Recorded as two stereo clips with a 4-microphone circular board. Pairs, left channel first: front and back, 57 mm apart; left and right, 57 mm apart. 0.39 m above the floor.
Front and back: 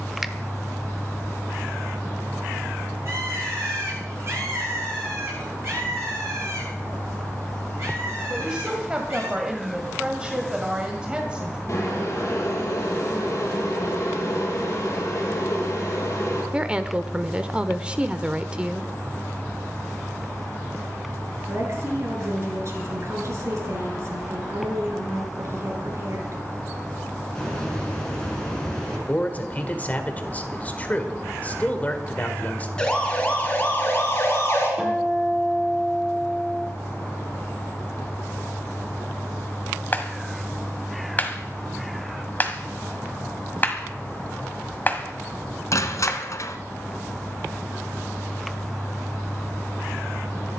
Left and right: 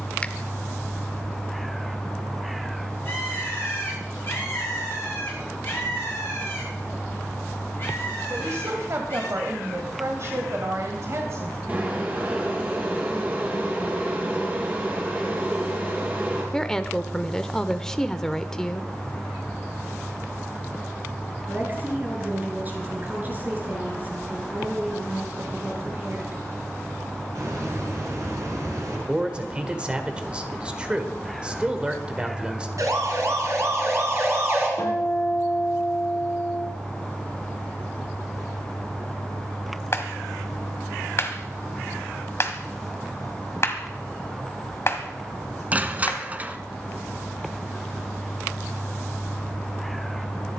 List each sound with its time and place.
0.2 s a finger snap: 100° left, 0.9 m
3.0 s a bird: 140° left, 8.5 m
8.3 s a woman speaking: 110° right, 1.8 m
11.7 s boiling: 35° right, 5.5 m
16.5 s a woman speaking: 150° left, 0.8 m
21.5 s a woman speaking: 145° right, 5 m
27.4 s a hiss: 80° right, 5.5 m
29.1 s a man speaking: 40° right, 1.6 m
32.8 s a siren: 75° right, 3 m; by 34.7 s 45° right, 4.5 m
34.8 s a guitar: 110° left, 8.5 m
39.9 s a clap: 55° left, 1.6 m
45.7 s crushing: 30° right, 1.0 m